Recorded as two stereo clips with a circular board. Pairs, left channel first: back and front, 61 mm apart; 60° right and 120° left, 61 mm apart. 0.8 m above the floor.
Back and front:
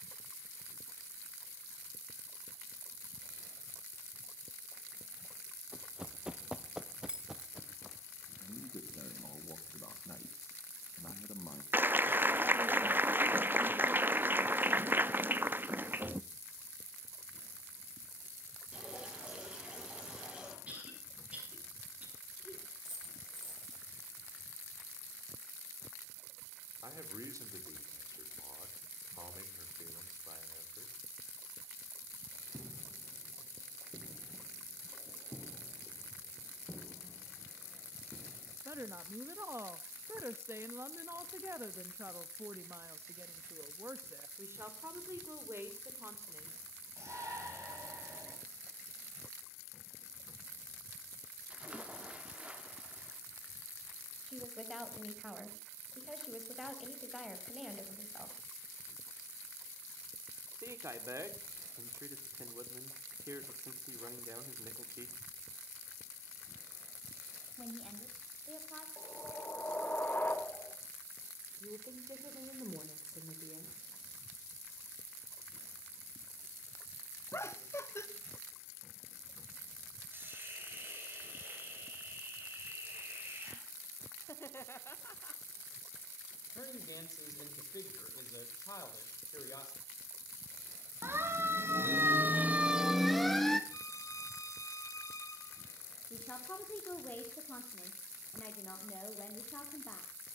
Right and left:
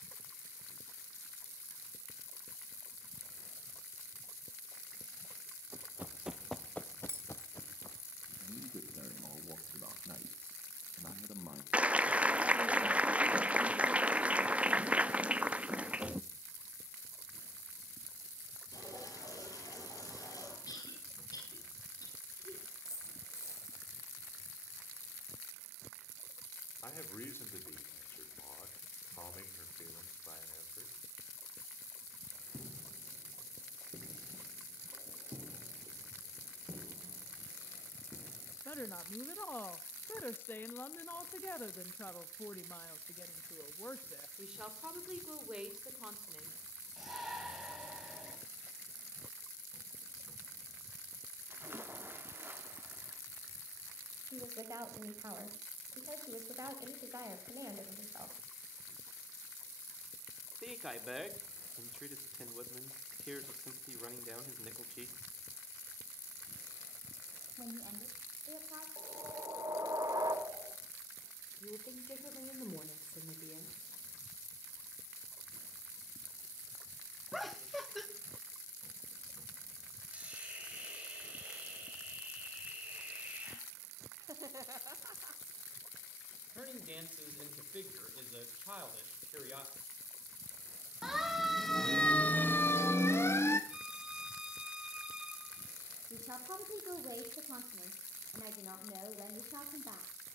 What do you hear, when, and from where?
5.7 s running footsteps: 75° left, 1.2 m; by 8.1 s 85° right, 2.0 m
7.1 s keys jangling: 75° left, 2.0 m
8.4 s a man speaking: 155° left, 1.7 m
11.7 s a clap: 55° left, 0.5 m
18.7 s dripping: 70° right, 9.5 m
20.7 s a cough: 65° right, 10 m
22.9 s a dropped coin: 85° right, 8.5 m
26.8 s a man speaking: 10° right, 3 m
32.5 s footsteps: 120° left, 3 m; by 38.5 s 65° left, 5 m
38.6 s a woman speaking: 10° right, 0.9 m
44.4 s a woman speaking: 45° left, 3 m
47.0 s a shout: 35° left, 6 m
51.5 s a splash: 70° left, 1.3 m
54.3 s a woman speaking: 85° left, 4 m
60.6 s a man speaking: 35° left, 2.0 m
67.6 s a woman speaking: 90° left, 4.5 m
69.0 s a whoosh: 125° left, 2.5 m
71.6 s a woman speaking: 5° right, 3 m
77.3 s laughter: 150° right, 1.8 m
80.1 s a hiss: 55° left, 5 m
84.2 s laughter: 140° left, 2 m
86.5 s a man speaking: 175° right, 3.5 m
91.0 s a siren: 40° left, 2.5 m; by 93.6 s 100° right, 2 m
93.7 s a violin: 160° right, 0.8 m
96.1 s a woman speaking: 120° left, 2.5 m